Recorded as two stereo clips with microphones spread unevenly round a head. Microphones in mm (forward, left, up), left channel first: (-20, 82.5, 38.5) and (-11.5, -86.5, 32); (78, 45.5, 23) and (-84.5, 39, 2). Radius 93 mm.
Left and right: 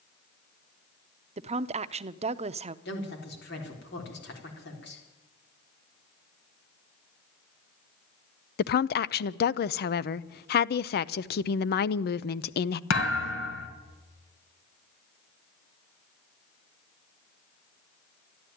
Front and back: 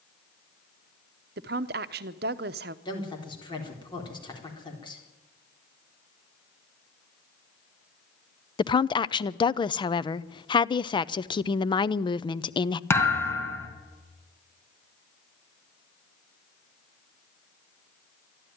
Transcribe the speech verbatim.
The prompt action of Douglas, how- Don't let this dreadful poetess touch my cloaks. The prompt action of Douglas, however, had the effect of keeping the mining movement in...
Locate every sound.
1.4 s a woman speaking: 140° right, 0.6 m
2.9 s a woman speaking: 65° left, 4 m
8.6 s a woman speaking: 65° left, 0.5 m
12.9 s a thud: 75° left, 3 m